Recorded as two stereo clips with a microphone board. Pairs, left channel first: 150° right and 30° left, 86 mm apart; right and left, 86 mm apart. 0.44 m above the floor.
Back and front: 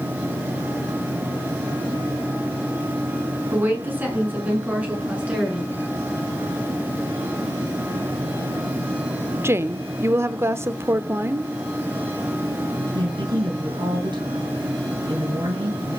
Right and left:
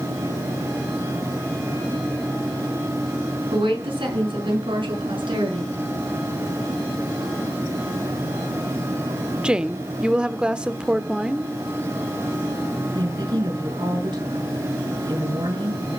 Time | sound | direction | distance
3.5 | a woman speaking | 95° left | 5.5 m
9.4 | a woman speaking | 20° left | 0.9 m
12.9 | a woman speaking | 65° left | 7 m